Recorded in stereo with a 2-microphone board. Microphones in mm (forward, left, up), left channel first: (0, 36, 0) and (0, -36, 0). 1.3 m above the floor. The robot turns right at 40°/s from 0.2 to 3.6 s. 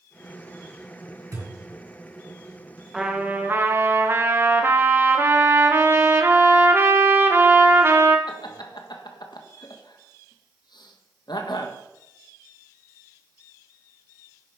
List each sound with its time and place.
1.3 s a thud: 50° right (ahead or behind), 6 m; by 1.7 s 35° right (ahead or behind), 6 m
2.9 s a trumpet: 10° right (ahead or behind), 1.4 m; by 8.2 s 35° right (ahead or behind), 1.4 m
8.3 s laughter: 75° left (ahead or behind), 1.8 m